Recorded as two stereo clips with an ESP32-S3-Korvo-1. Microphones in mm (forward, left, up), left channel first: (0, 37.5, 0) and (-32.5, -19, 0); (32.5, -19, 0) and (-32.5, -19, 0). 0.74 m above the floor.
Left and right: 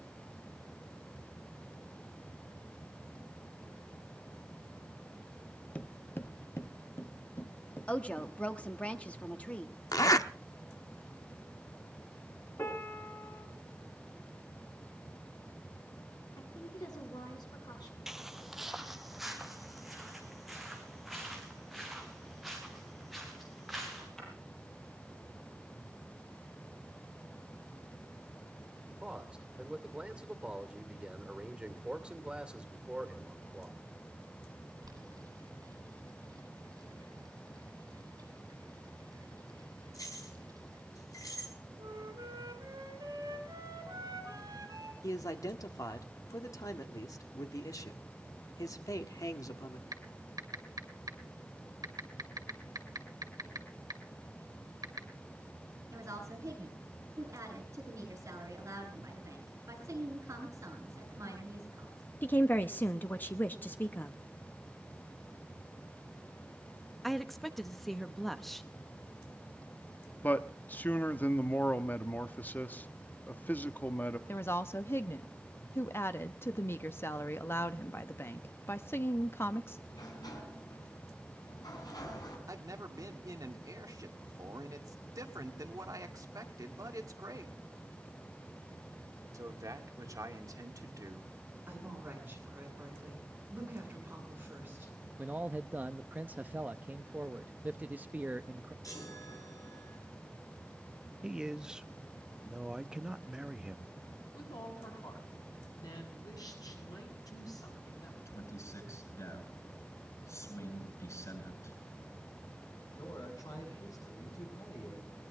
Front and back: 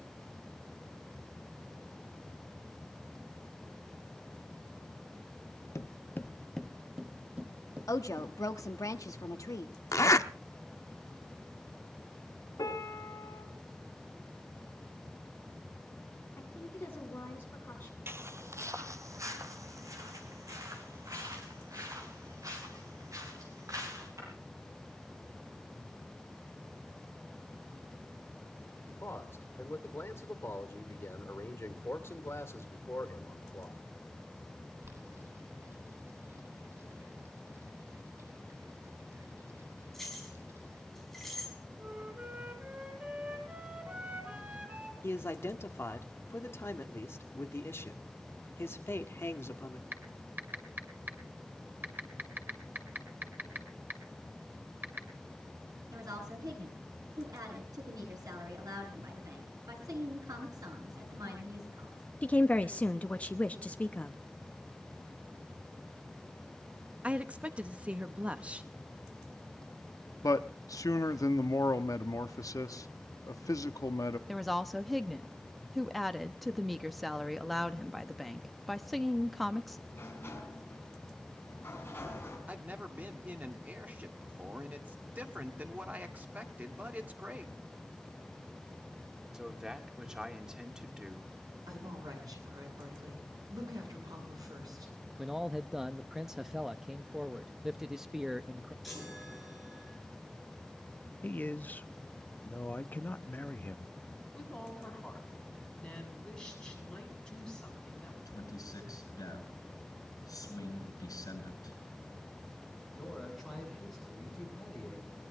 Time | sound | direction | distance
5.8 | footsteps | 5° right | 1.0 m
7.9 | a woman speaking | 5° right | 1.0 m
9.9 | a zipper | 35° left | 0.8 m
12.6 | a piano | 15° left | 4 m
16.4 | a woman speaking | 60° left | 7.5 m
18.1 | footsteps | 160° left | 0.9 m
24.2 | breaking glass | 140° left | 7.5 m
28.9 | a man speaking | 45° right | 2.0 m
34.8 | boiling | 135° right | 8.5 m
39.9 | keys jangling | 85° left | 5 m
41.8 | a flute | 120° right | 3.5 m
45.0 | a man speaking | 45° left | 1.6 m
49.9 | typing on a keyboard | 120° right | 2 m
55.9 | a woman speaking | 160° right | 7.5 m
62.2 | a woman speaking | 45° left | 0.8 m
67.0 | a woman speaking | 140° left | 0.8 m
70.2 | a man speaking | straight ahead | 1.0 m
74.3 | a woman speaking | 90° left | 0.7 m
79.9 | a sliding door | 55° left | 4 m
82.5 | a man speaking | 120° right | 1.9 m
89.3 | a man speaking | 100° right | 2 m
91.7 | a woman speaking | straight behind | 8 m
95.2 | a man speaking | 105° right | 0.5 m
98.8 | a chime | 90° left | 7.5 m
101.2 | a man speaking | 45° right | 0.7 m
104.3 | a woman speaking | 75° left | 7 m
108.2 | a man speaking | 20° left | 8 m
113.0 | a man speaking | 90° left | 10 m